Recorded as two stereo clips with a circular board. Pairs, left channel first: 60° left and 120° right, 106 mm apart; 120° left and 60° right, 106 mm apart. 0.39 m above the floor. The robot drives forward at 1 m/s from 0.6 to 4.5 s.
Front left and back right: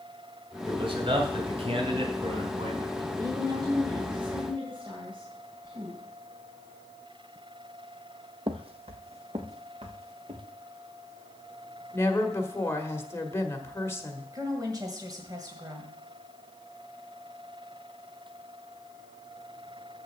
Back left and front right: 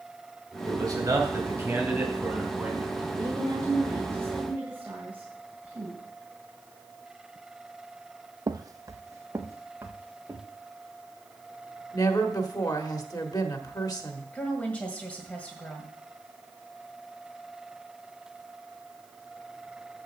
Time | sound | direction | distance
0.7 | a man speaking | 100° right | 2.5 m
3.1 | a woman speaking | 80° right | 1.7 m
8.5 | footsteps | 100° right | 0.7 m
11.9 | a woman speaking | 105° left | 1.3 m
14.3 | a woman speaking | 165° right | 1.8 m